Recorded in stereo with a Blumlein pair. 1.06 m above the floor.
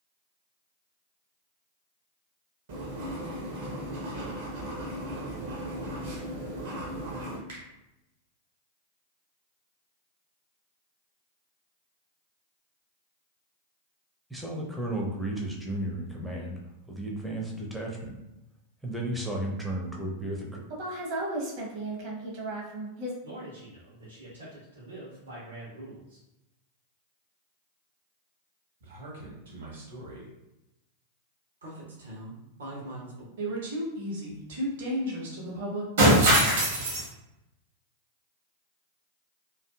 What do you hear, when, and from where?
2.7 s writing: 55° right, 0.7 m
7.5 s a finger snap: 60° right, 1.3 m
14.3 s a man speaking: 5° right, 0.6 m
20.7 s a woman speaking: 45° right, 0.8 m
23.2 s a man speaking: 70° right, 0.9 m
28.8 s a man speaking: 60° right, 1.1 m
31.6 s a man speaking: 65° right, 0.7 m
33.4 s a woman speaking: 55° right, 0.9 m
36.0 s breaking glass: 60° right, 1.0 m